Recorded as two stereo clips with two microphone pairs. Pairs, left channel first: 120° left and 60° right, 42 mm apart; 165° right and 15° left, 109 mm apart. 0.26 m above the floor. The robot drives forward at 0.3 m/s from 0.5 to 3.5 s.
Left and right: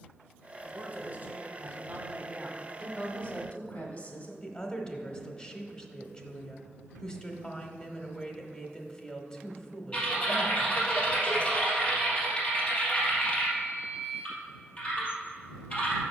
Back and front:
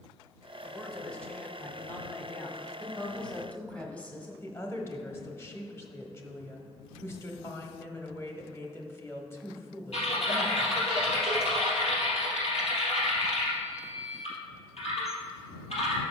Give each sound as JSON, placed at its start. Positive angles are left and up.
{"t": 0.6, "sound": "a man speaking", "azimuth_deg": -80, "distance_m": 1.4}
{"t": 2.8, "sound": "a woman speaking", "azimuth_deg": 110, "distance_m": 1.5}
{"t": 4.4, "sound": "a woman speaking", "azimuth_deg": 155, "distance_m": 1.0}
{"t": 9.9, "sound": "typing on a keyboard", "azimuth_deg": 175, "distance_m": 3.0}